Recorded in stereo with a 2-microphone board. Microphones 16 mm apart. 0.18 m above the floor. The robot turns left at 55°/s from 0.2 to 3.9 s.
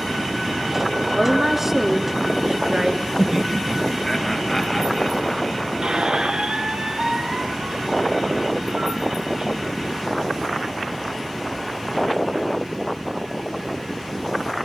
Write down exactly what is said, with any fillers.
All my soul, she cried.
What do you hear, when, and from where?
1.1 s a woman speaking: 10° left, 2.5 m; by 3.1 s 95° right, 2.5 m
3.2 s laughter: 145° right, 3 m; by 5.7 s 175° left, 3 m
5.8 s a squeak: 65° right (ahead or behind), 1.6 m